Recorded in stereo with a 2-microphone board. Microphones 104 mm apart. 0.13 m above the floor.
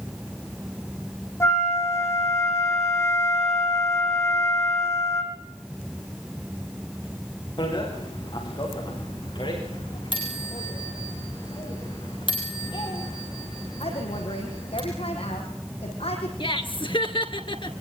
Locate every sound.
1.4 s a flute: 25° left (ahead or behind), 4 m
7.6 s a bicycle bell: 50° left (ahead or behind), 9 m
13.8 s a woman speaking: 70° left (ahead or behind), 6 m
16.4 s laughter: 50° left (ahead or behind), 2.5 m